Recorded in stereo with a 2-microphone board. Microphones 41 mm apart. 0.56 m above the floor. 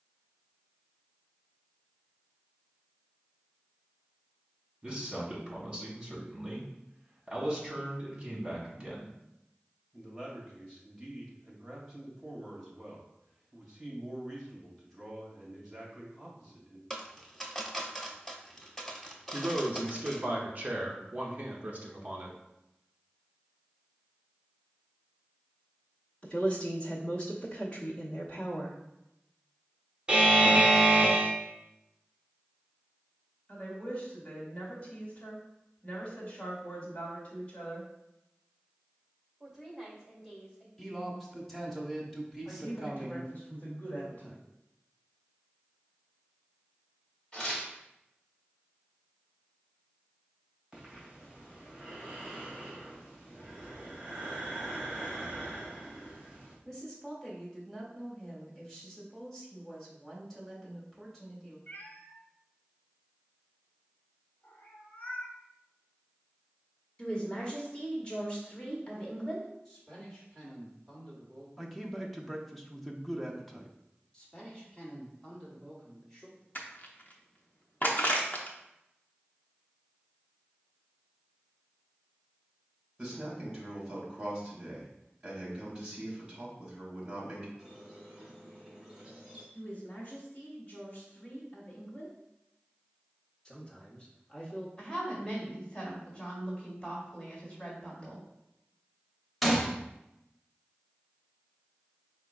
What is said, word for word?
This sounded promising, certainly. Alice turned and came back again. In the latter case, indeed, and perhaps in the former as well, it would seem more reasonable to draw an exactly opposite inference. He rose and slid by her chair, one hand resting upon it. The Philistines had most of the country in their power. How they wished that they had never teased her, never said sharp words about her to each other. For three nights and days. He locked the tent lid to pizza I came to breakfast with a good appetite. Missus Pottery did not know him if she supposed he was one to let an opportunity. To His Majesty George the Third of England. Spanish cannon thundered above. I came back to breakfast with a good appetite. Spanish cannon thundered above and shook. The snapping turtle felt cross today, and had come to see if a talk with her would not make it. To His Majesty George the Third of England. Sometimes I feel I haven't many, said Uncle John, looking thoughtfully at his red bundle.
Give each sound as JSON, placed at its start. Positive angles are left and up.
{"t": 4.8, "sound": "a man speaking", "side_deg": -25, "distance_m": 1.5}
{"t": 9.9, "sound": "a man speaking", "side_deg": -15, "distance_m": 1.9}
{"t": 16.9, "sound": "a dropped coin", "side_deg": 5, "distance_m": 0.7}
{"t": 19.3, "sound": "a man speaking", "side_deg": -45, "distance_m": 1.0}
{"t": 26.2, "sound": "a woman speaking", "side_deg": 25, "distance_m": 1.0}
{"t": 30.1, "sound": "a buzzer", "side_deg": -25, "distance_m": 0.7}
{"t": 33.5, "sound": "a woman speaking", "side_deg": 30, "distance_m": 1.8}
{"t": 39.4, "sound": "a woman speaking", "side_deg": 0, "distance_m": 2.0}
{"t": 40.8, "sound": "a man speaking", "side_deg": 5, "distance_m": 1.0}
{"t": 42.5, "sound": "a man speaking", "side_deg": 35, "distance_m": 1.5}
{"t": 47.3, "sound": "tearing paper", "side_deg": 15, "distance_m": 1.8}
{"t": 50.7, "sound": "breathing", "side_deg": -20, "distance_m": 2.0}
{"t": 56.6, "sound": "a woman speaking", "side_deg": 0, "distance_m": 2.5}
{"t": 61.7, "sound": "a cat meowing", "side_deg": 40, "distance_m": 0.8}
{"t": 67.0, "sound": "a woman speaking", "side_deg": 20, "distance_m": 1.1}
{"t": 69.7, "sound": "a man speaking", "side_deg": 5, "distance_m": 2.0}
{"t": 71.6, "sound": "a man speaking", "side_deg": 0, "distance_m": 0.6}
{"t": 74.1, "sound": "a man speaking", "side_deg": 15, "distance_m": 1.5}
{"t": 76.5, "sound": "crushing", "side_deg": 40, "distance_m": 0.7}
{"t": 83.0, "sound": "a man speaking", "side_deg": -20, "distance_m": 2.0}
{"t": 87.6, "sound": "a squeak", "side_deg": -10, "distance_m": 1.4}
{"t": 89.5, "sound": "a woman speaking", "side_deg": 35, "distance_m": 1.0}
{"t": 93.5, "sound": "a man speaking", "side_deg": 25, "distance_m": 1.3}
{"t": 94.8, "sound": "a woman speaking", "side_deg": 20, "distance_m": 1.8}
{"t": 99.4, "sound": "a gunshot", "side_deg": 0, "distance_m": 0.7}